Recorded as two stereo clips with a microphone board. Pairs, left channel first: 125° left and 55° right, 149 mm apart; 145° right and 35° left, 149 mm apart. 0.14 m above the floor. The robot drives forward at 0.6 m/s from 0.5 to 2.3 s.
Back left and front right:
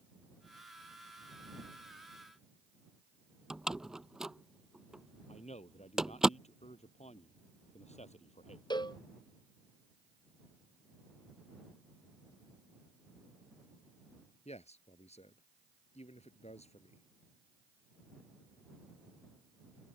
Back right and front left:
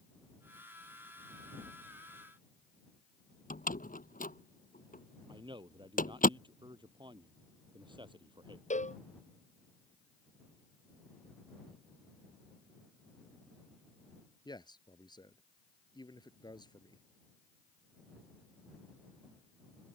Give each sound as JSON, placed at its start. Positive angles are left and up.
{"t": 3.5, "sound": "a door slam", "azimuth_deg": -140}
{"t": 5.3, "sound": "a man speaking", "azimuth_deg": 90}
{"t": 8.7, "sound": "a cowbell", "azimuth_deg": -175}
{"t": 14.4, "sound": "a man speaking", "azimuth_deg": 160}